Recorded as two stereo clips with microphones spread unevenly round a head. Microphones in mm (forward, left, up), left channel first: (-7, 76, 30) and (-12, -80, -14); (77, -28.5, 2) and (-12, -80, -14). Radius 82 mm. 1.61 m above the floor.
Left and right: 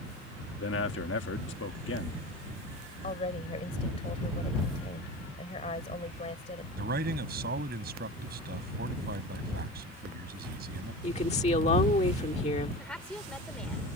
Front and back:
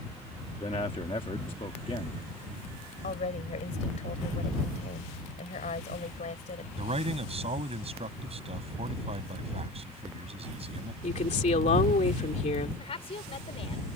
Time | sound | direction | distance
0.6 | a man speaking | 90° left | ?
3.0 | a woman speaking | 35° left | ?
6.8 | a man speaking | 125° right | ?
11.0 | a woman speaking | 40° left | ?
12.8 | a woman speaking | 5° left | ?